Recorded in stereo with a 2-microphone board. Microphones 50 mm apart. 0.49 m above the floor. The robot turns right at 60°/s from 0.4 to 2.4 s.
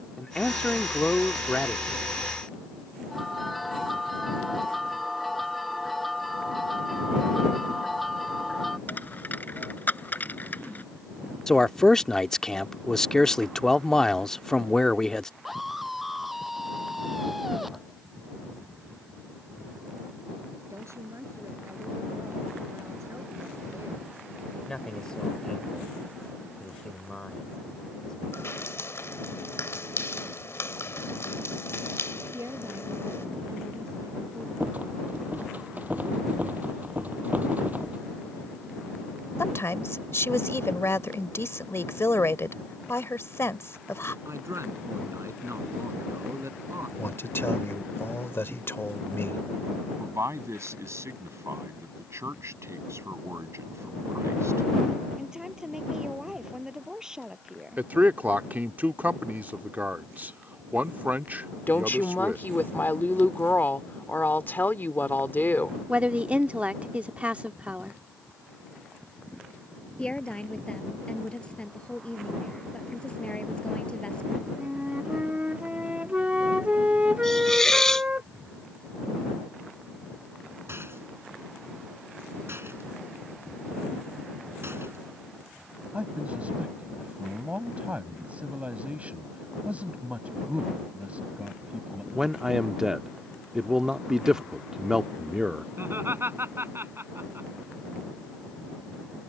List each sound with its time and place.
0.2 s a man speaking: 15° left (ahead or behind); by 2.0 s 20° left (ahead or behind)
3.1 s a bell: centre (ahead or behind)
8.9 s a dropped coin: 35° left (ahead or behind)
11.5 s a man speaking: 10° left (ahead or behind)
15.4 s a scream: 5° right (ahead or behind)
20.7 s a woman speaking: 75° right (ahead or behind)
24.7 s a man speaking: 15° left (ahead or behind)
28.3 s dripping: 60° left (ahead or behind)
32.3 s a woman speaking: 75° right (ahead or behind)
34.6 s a rattle: 35° right (ahead or behind)
39.4 s a woman speaking: 65° left (ahead or behind)
44.2 s a man speaking: 80° right
47.0 s a man speaking: 55° left (ahead or behind)
50.0 s a man speaking: 70° right (ahead or behind)
55.2 s a woman speaking: 15° right (ahead or behind)
57.8 s a man speaking: 35° right (ahead or behind)
61.7 s a woman speaking: 45° left (ahead or behind)
65.9 s a woman speaking: 25° right (ahead or behind)
70.0 s a woman speaking: 20° left (ahead or behind)
74.6 s a flute: 30° right (ahead or behind)
77.2 s a hiss: 10° left (ahead or behind)
80.7 s a rattle: 55° right (ahead or behind)
85.9 s a man speaking: 30° right (ahead or behind)
92.1 s a man speaking: 10° right (ahead or behind)
95.8 s laughter: 55° right (ahead or behind)